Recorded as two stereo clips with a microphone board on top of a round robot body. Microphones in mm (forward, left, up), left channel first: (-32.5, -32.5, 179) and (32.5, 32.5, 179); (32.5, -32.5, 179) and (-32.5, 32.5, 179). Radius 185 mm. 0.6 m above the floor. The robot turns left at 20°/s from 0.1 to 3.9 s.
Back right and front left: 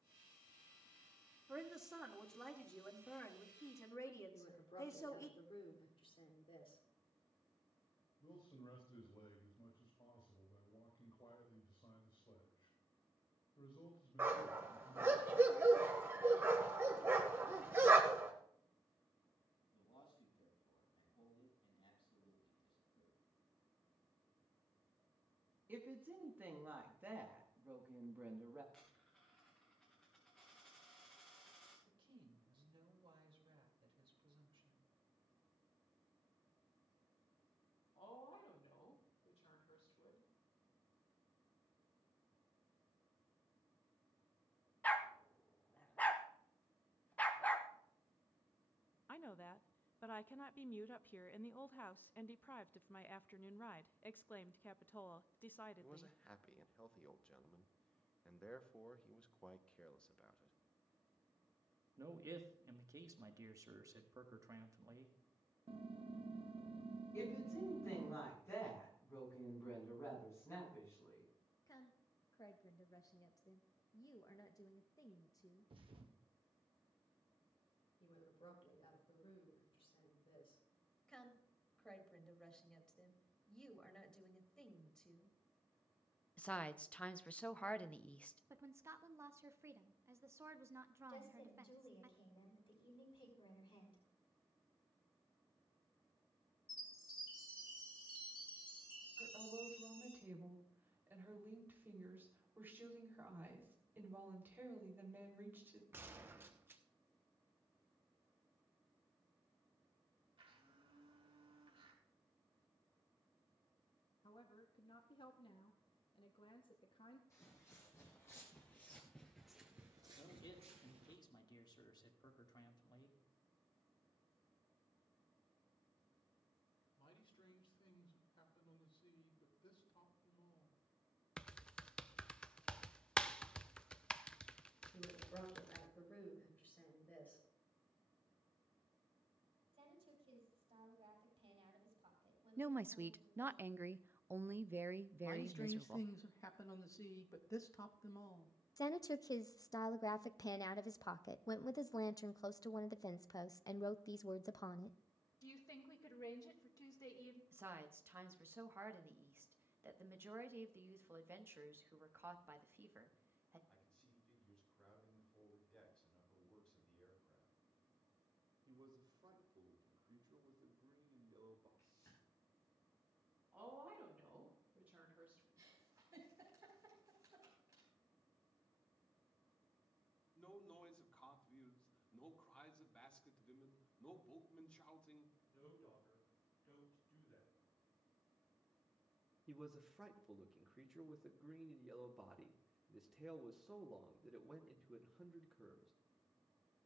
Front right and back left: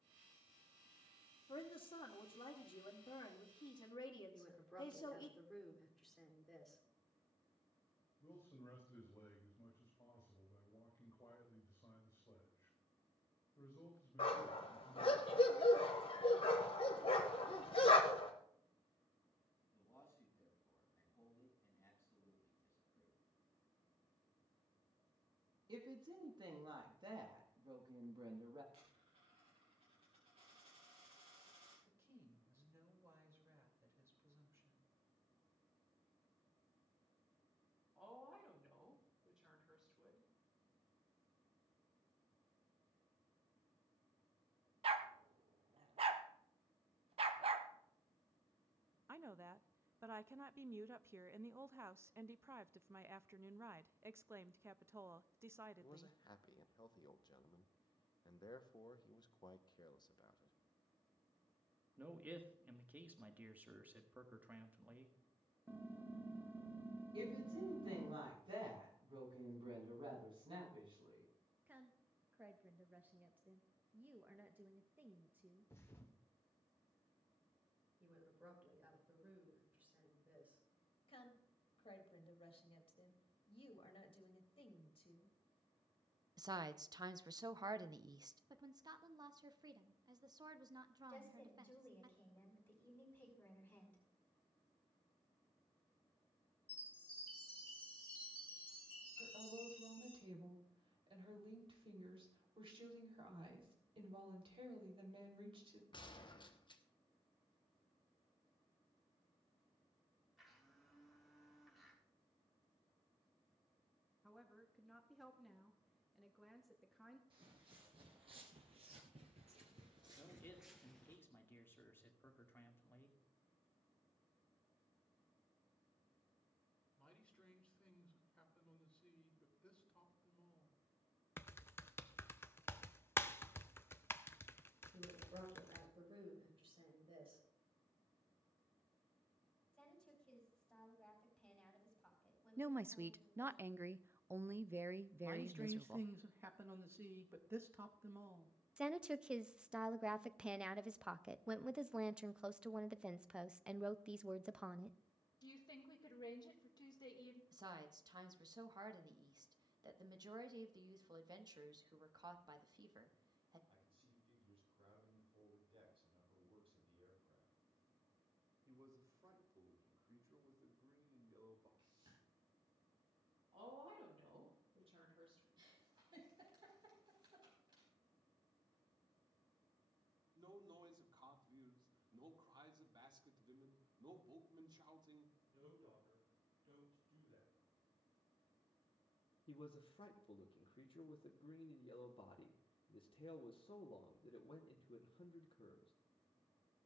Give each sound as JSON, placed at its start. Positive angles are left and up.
{"t": 1.5, "sound": "a woman speaking", "azimuth_deg": -30, "distance_m": 2.0}
{"t": 4.3, "sound": "a woman speaking", "azimuth_deg": -130, "distance_m": 2.5}
{"t": 8.2, "sound": "a man speaking", "azimuth_deg": -100, "distance_m": 3.5}
{"t": 14.2, "sound": "a dog barking", "azimuth_deg": -20, "distance_m": 1.1}
{"t": 19.7, "sound": "a man speaking", "azimuth_deg": -110, "distance_m": 6.5}
{"t": 25.7, "sound": "a woman speaking", "azimuth_deg": 110, "distance_m": 1.6}
{"t": 28.7, "sound": "a dropped coin", "azimuth_deg": 145, "distance_m": 3.5}
{"t": 31.9, "sound": "a woman speaking", "azimuth_deg": 75, "distance_m": 2.5}
{"t": 38.0, "sound": "a woman speaking", "azimuth_deg": -140, "distance_m": 6.0}
{"t": 44.8, "sound": "a dog barking", "azimuth_deg": 150, "distance_m": 0.6}
{"t": 49.1, "sound": "a woman speaking", "azimuth_deg": 170, "distance_m": 0.6}
{"t": 55.8, "sound": "a man speaking", "azimuth_deg": -60, "distance_m": 1.0}
{"t": 62.0, "sound": "a man speaking", "azimuth_deg": 75, "distance_m": 1.4}
{"t": 65.7, "sound": "typing on a keyboard", "azimuth_deg": 65, "distance_m": 0.9}
{"t": 67.1, "sound": "a woman speaking", "azimuth_deg": 165, "distance_m": 8.5}
{"t": 71.7, "sound": "a woman speaking", "azimuth_deg": -165, "distance_m": 1.1}
{"t": 75.7, "sound": "a thud", "azimuth_deg": 20, "distance_m": 1.2}
{"t": 78.0, "sound": "a woman speaking", "azimuth_deg": -150, "distance_m": 5.0}
{"t": 81.1, "sound": "a woman speaking", "azimuth_deg": -55, "distance_m": 2.0}
{"t": 86.4, "sound": "a woman speaking", "azimuth_deg": 155, "distance_m": 0.9}
{"t": 88.5, "sound": "a woman speaking", "azimuth_deg": 100, "distance_m": 1.1}
{"t": 91.1, "sound": "a woman speaking", "azimuth_deg": -115, "distance_m": 5.0}
{"t": 96.7, "sound": "a chime", "azimuth_deg": -115, "distance_m": 4.5}
{"t": 99.2, "sound": "a woman speaking", "azimuth_deg": 115, "distance_m": 3.5}
{"t": 105.9, "sound": "a gunshot", "azimuth_deg": -20, "distance_m": 1.3}
{"t": 110.4, "sound": "a blender", "azimuth_deg": 45, "distance_m": 3.5}
{"t": 114.2, "sound": "a woman speaking", "azimuth_deg": -135, "distance_m": 1.1}
{"t": 117.3, "sound": "footsteps", "azimuth_deg": 165, "distance_m": 2.5}
{"t": 120.2, "sound": "a man speaking", "azimuth_deg": -110, "distance_m": 2.0}
{"t": 127.0, "sound": "a man speaking", "azimuth_deg": -120, "distance_m": 2.5}
{"t": 131.4, "sound": "typing on a keyboard", "azimuth_deg": -70, "distance_m": 0.7}
{"t": 134.9, "sound": "a woman speaking", "azimuth_deg": 155, "distance_m": 5.5}
{"t": 139.7, "sound": "a woman speaking", "azimuth_deg": 40, "distance_m": 5.5}
{"t": 142.6, "sound": "a woman speaking", "azimuth_deg": 90, "distance_m": 0.6}
{"t": 145.2, "sound": "a man speaking", "azimuth_deg": -170, "distance_m": 1.3}
{"t": 148.8, "sound": "a woman speaking", "azimuth_deg": -150, "distance_m": 0.6}
{"t": 155.4, "sound": "a woman speaking", "azimuth_deg": -85, "distance_m": 1.9}
{"t": 157.5, "sound": "a woman speaking", "azimuth_deg": 105, "distance_m": 1.4}
{"t": 163.7, "sound": "a man speaking", "azimuth_deg": 145, "distance_m": 5.5}
{"t": 168.7, "sound": "a man speaking", "azimuth_deg": 80, "distance_m": 3.5}
{"t": 171.8, "sound": "a whoosh", "azimuth_deg": 165, "distance_m": 8.5}
{"t": 173.5, "sound": "a woman speaking", "azimuth_deg": 120, "distance_m": 7.0}
{"t": 175.6, "sound": "a giggle", "azimuth_deg": 100, "distance_m": 4.5}
{"t": 180.3, "sound": "a man speaking", "azimuth_deg": 150, "distance_m": 1.8}
{"t": 185.5, "sound": "a woman speaking", "azimuth_deg": 160, "distance_m": 8.5}
{"t": 189.5, "sound": "a man speaking", "azimuth_deg": -45, "distance_m": 1.2}